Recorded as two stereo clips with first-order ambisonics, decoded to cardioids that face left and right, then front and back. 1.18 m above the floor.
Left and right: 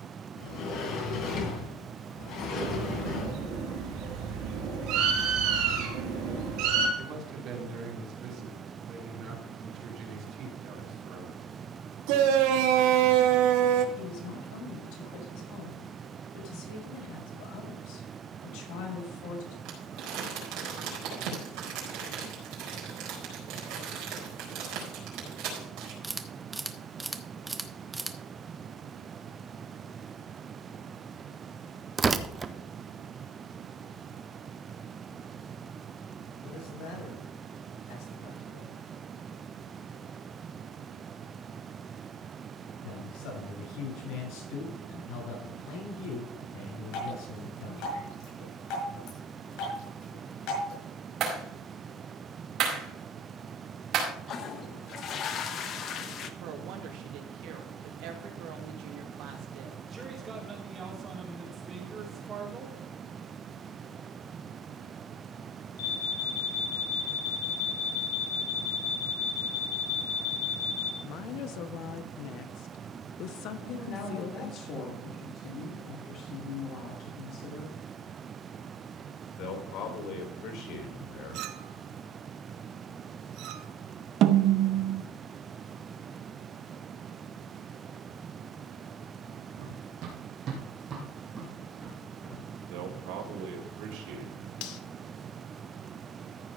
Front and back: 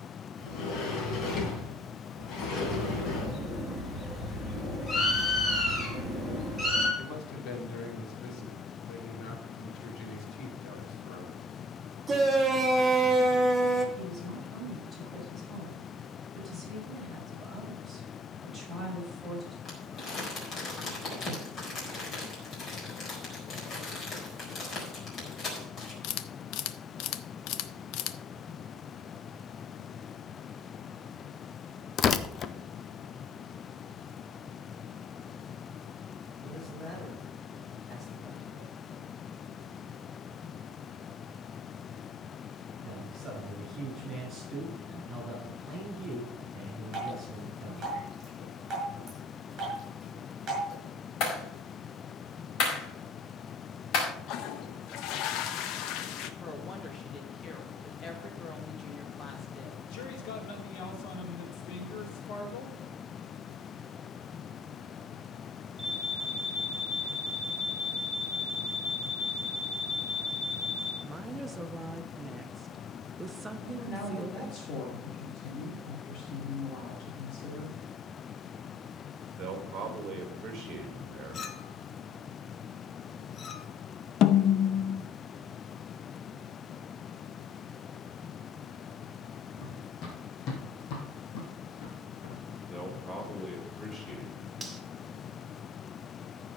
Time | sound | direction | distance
0.4 | a sliding door | 45° left | 2.5 m
2.6 | a bird | 70° right | 4.5 m
7.0 | a man speaking | 45° right | 3.5 m
12.1 | a shout | 100° right | 2 m
13.9 | a woman speaking | 85° left | 5.5 m
19.6 | crumpling | 60° right | 4.5 m
26.0 | a camera shutter | 10° right | 0.6 m
32.0 | tearing paper | 30° right | 0.6 m
36.4 | a man speaking | 85° left | 4.5 m
42.8 | a man speaking | 120° left | 8 m
46.9 | dripping | 120° left | 6 m
51.2 | a clap | 40° right | 4.5 m
54.3 | a toilet flushing | 35° left | 0.8 m
56.4 | a woman speaking | 65° right | 2.5 m
59.9 | a man speaking | 20° right | 3 m
65.8 | an alarm | 105° left | 1.7 m
71.0 | a woman speaking | 105° left | 0.9 m
73.6 | a woman speaking | 45° left | 2.5 m
79.4 | a man speaking | 125° left | 3.5 m
81.3 | a clink | 60° right | 0.7 m
84.2 | a snare drum | 45° right | 0.5 m
89.6 | running footsteps | 55° right | 3.5 m
92.7 | a man speaking | 80° right | 2.5 m
94.6 | cutlery clinking | 100° left | 1.1 m